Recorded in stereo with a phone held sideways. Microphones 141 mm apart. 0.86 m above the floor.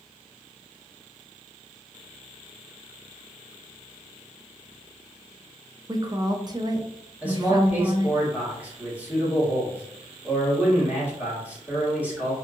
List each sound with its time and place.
5.9 s a woman speaking: 30° right (ahead or behind), 0.5 m
7.2 s a man speaking: 10° right (ahead or behind), 1.7 m